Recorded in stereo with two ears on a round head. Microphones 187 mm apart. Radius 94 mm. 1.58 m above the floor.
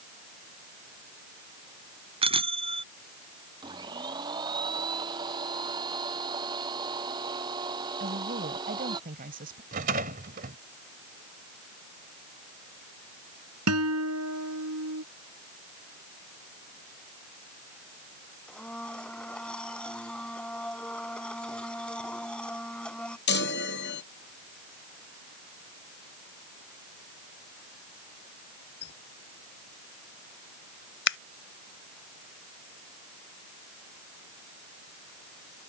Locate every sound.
2.2 s a bicycle bell: 30° right (ahead or behind)
3.6 s a blender: 20° right (ahead or behind)
8.0 s a woman speaking: 45° right (ahead or behind)
9.7 s a rattle: 40° right (ahead or behind)
13.7 s a guitar: 85° right
18.5 s a blender: 5° left (ahead or behind)
23.3 s a chime: 55° left (ahead or behind)
28.8 s a squeak: 50° left (ahead or behind)
31.1 s scissors: 60° left (ahead or behind)